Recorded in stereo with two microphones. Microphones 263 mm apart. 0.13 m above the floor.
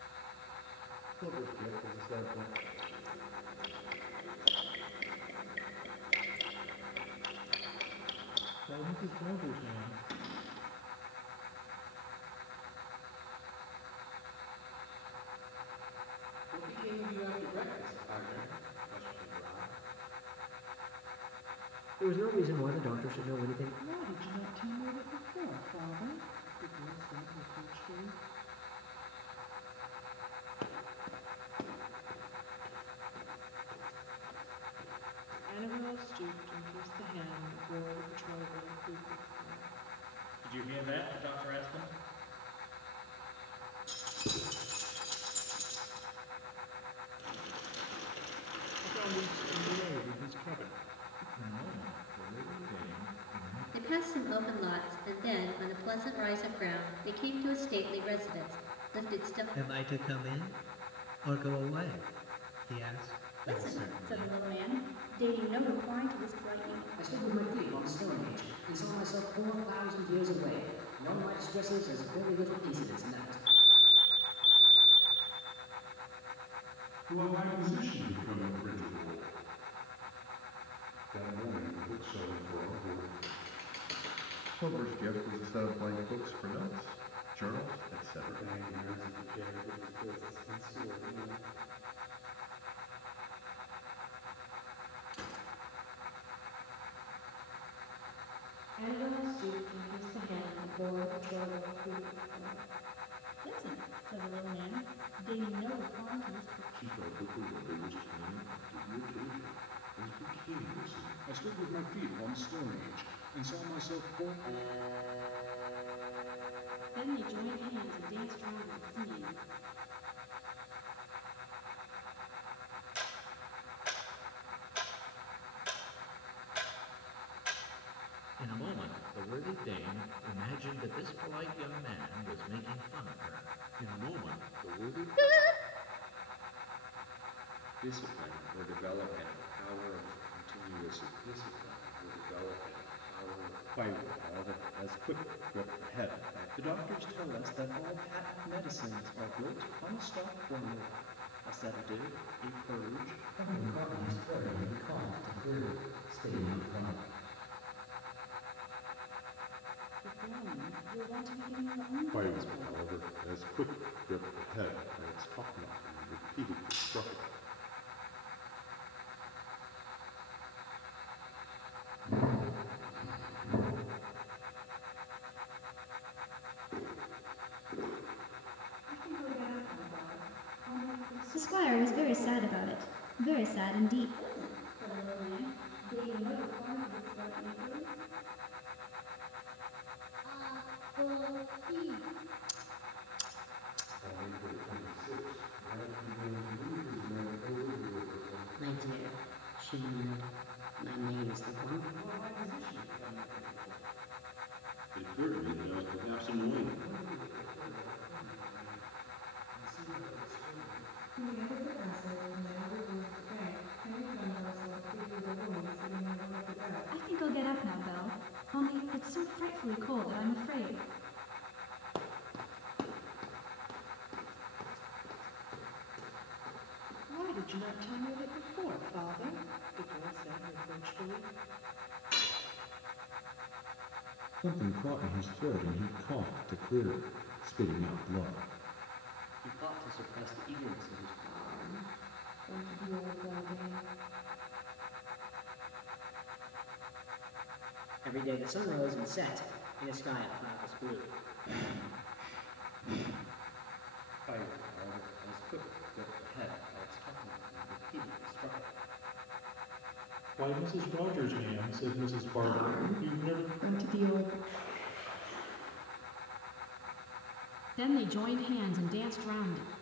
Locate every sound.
1.2 s a man speaking: 20° left (ahead or behind), 3 m
2.5 s dripping: 50° right (ahead or behind), 1.6 m
8.7 s a man speaking: 25° left (ahead or behind), 3 m
10.1 s a cupboard door: 55° right (ahead or behind), 2.0 m
16.5 s a man speaking: 25° right (ahead or behind), 5.5 m
22.0 s a man speaking: 10° right (ahead or behind), 1.0 m
23.8 s a woman speaking: 35° right (ahead or behind), 1.2 m
30.6 s footsteps: 65° right (ahead or behind), 0.9 m; by 35.4 s centre (ahead or behind), 8 m
35.5 s a woman speaking: 25° right (ahead or behind), 1.5 m
40.4 s a man speaking: 40° right (ahead or behind), 2 m
43.9 s keys jangling: 50° right (ahead or behind), 2.5 m
47.2 s crumpling: 55° right (ahead or behind), 2.5 m
48.8 s a man speaking: 25° right (ahead or behind), 1.4 m
51.4 s a man speaking: 10° left (ahead or behind), 2.0 m
53.7 s a woman speaking: 40° right (ahead or behind), 1.7 m
59.5 s a man speaking: centre (ahead or behind), 1.1 m
63.5 s a woman speaking: 50° right (ahead or behind), 2.5 m
67.0 s a man speaking: 35° right (ahead or behind), 5 m
73.5 s a fire alarm: 20° right (ahead or behind), 2.5 m
77.1 s a man speaking: 45° right (ahead or behind), 5.5 m
81.1 s a man speaking: 20° right (ahead or behind), 4 m
83.2 s typing on a keyboard: 25° left (ahead or behind), 3.5 m
84.6 s a man speaking: 10° right (ahead or behind), 1.6 m
88.3 s a man speaking: 15° right (ahead or behind), 4.5 m
95.1 s a gunshot: 5° right (ahead or behind), 1.7 m
98.8 s a woman speaking: 30° right (ahead or behind), 5.5 m
103.4 s a woman speaking: 20° left (ahead or behind), 2.5 m
106.7 s a man speaking: 20° right (ahead or behind), 2.5 m
111.3 s a man speaking: 40° right (ahead or behind), 2 m
114.4 s a piano: 5° right (ahead or behind), 7.5 m
117.0 s a woman speaking: 45° right (ahead or behind), 3.5 m
123.0 s ticking: 5° right (ahead or behind), 1.6 m
128.4 s a man speaking: 5° left (ahead or behind), 1.4 m
133.8 s a man speaking: 20° right (ahead or behind), 1.1 m
135.2 s singing: 35° left (ahead or behind), 0.5 m
137.8 s a man speaking: 45° right (ahead or behind), 1.7 m
141.2 s a man speaking: 35° right (ahead or behind), 3.5 m
143.8 s a man speaking: 35° right (ahead or behind), 1.4 m
146.6 s a woman speaking: 40° right (ahead or behind), 1.9 m
153.4 s a man speaking: 45° right (ahead or behind), 5.5 m
160.0 s a woman speaking: 15° right (ahead or behind), 2 m
162.1 s a man speaking: 15° right (ahead or behind), 1.4 m
166.7 s crushing: 10° right (ahead or behind), 7.5 m
172.1 s a crack: 30° right (ahead or behind), 3.5 m
176.7 s tapping: 20° left (ahead or behind), 7.5 m
178.9 s a woman speaking: 15° right (ahead or behind), 6 m
181.3 s a woman speaking: 25° left (ahead or behind), 1.6 m
184.2 s a woman speaking: 20° left (ahead or behind), 7 m
190.2 s singing: 65° right (ahead or behind), 4.5 m
192.5 s ticking: 60° right (ahead or behind), 0.7 m
194.0 s a man speaking: 5° right (ahead or behind), 7 m
198.6 s a woman speaking: 50° right (ahead or behind), 2.5 m
202.0 s a man speaking: 5° left (ahead or behind), 7.5 m
204.9 s a man speaking: 65° right (ahead or behind), 3.5 m
206.8 s a man speaking: 55° right (ahead or behind), 5.5 m
211.2 s a woman speaking: 15° left (ahead or behind), 5.5 m
216.9 s a woman speaking: 15° left (ahead or behind), 1.8 m
221.9 s footsteps: 20° right (ahead or behind), 1.3 m; by 227.0 s 15° right (ahead or behind), 5.5 m
227.1 s a woman speaking: 5° right (ahead or behind), 2 m
232.1 s hammering: 75° right (ahead or behind), 4.5 m
234.4 s a man speaking: 25° left (ahead or behind), 2.5 m
239.4 s a man speaking: 30° right (ahead or behind), 3 m
241.2 s a woman speaking: 20° left (ahead or behind), 6.5 m
248.1 s a man speaking: 50° right (ahead or behind), 2.0 m
251.5 s breathing: 45° right (ahead or behind), 0.6 m
254.3 s a man speaking: 35° right (ahead or behind), 2.5 m
260.4 s a man speaking: 10° right (ahead or behind), 3 m
262.4 s a woman speaking: 65° right (ahead or behind), 2.5 m
264.5 s a splash: 10° right (ahead or behind), 6.5 m
267.8 s a woman speaking: 5° left (ahead or behind), 1.3 m